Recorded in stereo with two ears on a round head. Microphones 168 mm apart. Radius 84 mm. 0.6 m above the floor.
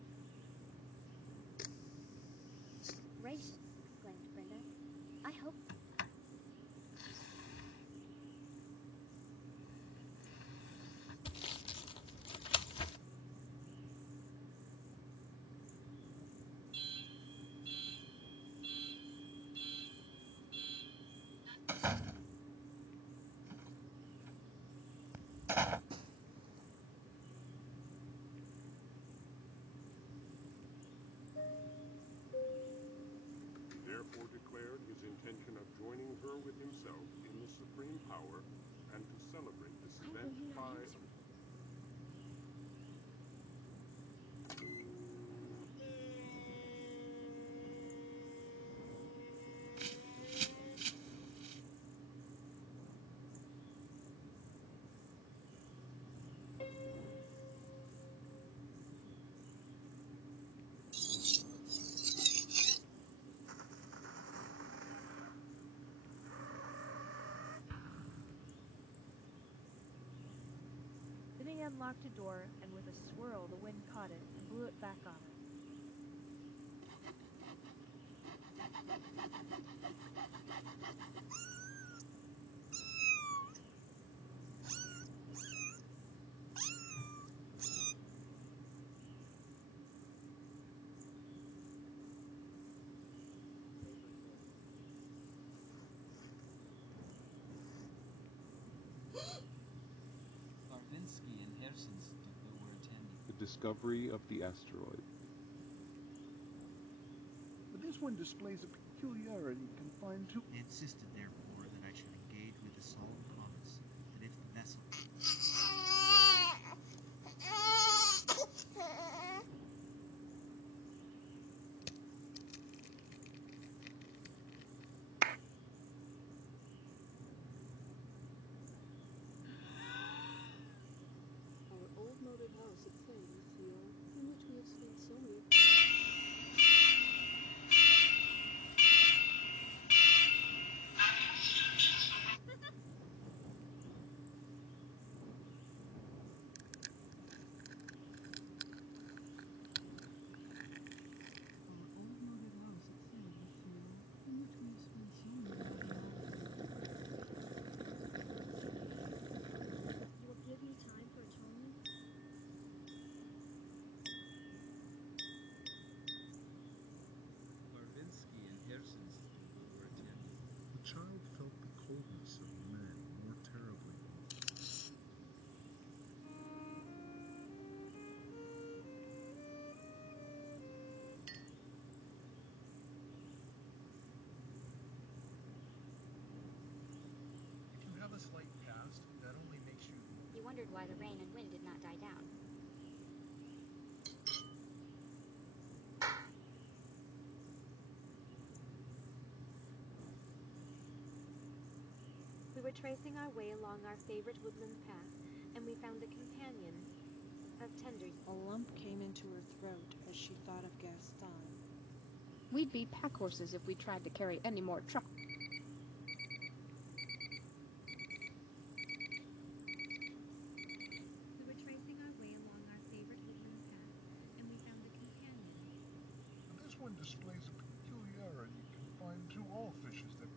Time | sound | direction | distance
1.6 | a camera shutter | 50° left (ahead or behind) | ?
3.2 | a woman speaking | 10° right (ahead or behind) | ?
5.7 | a sliding door | 75° left (ahead or behind) | ?
11.2 | sawing | 25° left (ahead or behind) | ?
16.7 | an alarm | 25° right (ahead or behind) | ?
21.7 | a door slam | 15° right (ahead or behind) | ?
25.9 | breaking glass | 30° right (ahead or behind) | ?
31.4 | a chime | 60° left (ahead or behind) | ?
33.7 | a man speaking | 15° left (ahead or behind) | ?
40.0 | a woman speaking | 5° right (ahead or behind) | ?
44.4 | a microwave | 15° left (ahead or behind) | ?
45.8 | a shout | 75° left (ahead or behind) | ?
49.8 | a bird | 40° right (ahead or behind) | ?
56.6 | a piano | 30° left (ahead or behind) | ?
60.9 | cutlery clinking | 30° right (ahead or behind) | ?
63.5 | sawing | 75° right (ahead or behind) | ?
67.7 | an explosion | 85° right | ?
71.4 | a woman speaking | 10° right (ahead or behind) | ?
76.8 | sawing | 80° right | ?
81.3 | a cat meowing | 75° right (ahead or behind) | ?
86.9 | a whoosh | 5° left (ahead or behind) | ?
93.8 | tearing paper | 20° left (ahead or behind) | ?
99.1 | a gasp | 5° right (ahead or behind) | ?
100.7 | a man speaking | 25° right (ahead or behind) | ?
103.3 | a man speaking | 25° left (ahead or behind) | ?
107.7 | a man speaking | 10° right (ahead or behind) | ?
110.5 | a man speaking | 60° right (ahead or behind) | ?
114.9 | a baby crying | 15° left (ahead or behind) | ?
121.8 | crushing | 55° left (ahead or behind) | ?
125.2 | a clap | 50° right (ahead or behind) | ?
129.4 | a gasp | 75° left (ahead or behind) | ?
131.7 | a woman speaking | 25° left (ahead or behind) | ?
135.5 | an alarm | 40° left (ahead or behind) | ?
142.5 | a giggle | 70° left (ahead or behind) | ?
146.6 | crushing | 60° right (ahead or behind) | ?
151.7 | a woman speaking | 70° left (ahead or behind) | ?
155.4 | boiling | 25° right (ahead or behind) | ?
160.2 | a woman speaking | 35° left (ahead or behind) | ?
161.8 | a clink | 5° right (ahead or behind) | ?
167.7 | a man speaking | 80° right | ?
170.7 | a man speaking | 85° right | ?
174.3 | tape being pulled | 80° left | ?
176.2 | a violin | 30° left (ahead or behind) | ?
181.3 | a clink | 75° right (ahead or behind) | ?
187.7 | a man speaking | 65° right (ahead or behind) | ?
190.3 | a woman speaking | 5° right (ahead or behind) | ?
194.1 | cutlery clinking | 60° right (ahead or behind) | ?
196.0 | a clap | 20° right (ahead or behind) | ?
202.6 | a woman speaking | 5° left (ahead or behind) | ?
208.3 | a woman speaking | 30° left (ahead or behind) | ?
212.5 | a woman speaking | 25° left (ahead or behind) | ?
215.2 | an alarm clock | 5° left (ahead or behind) | ?
221.4 | a woman speaking | 85° left | ?
226.5 | a man speaking | 5° left (ahead or behind) | ?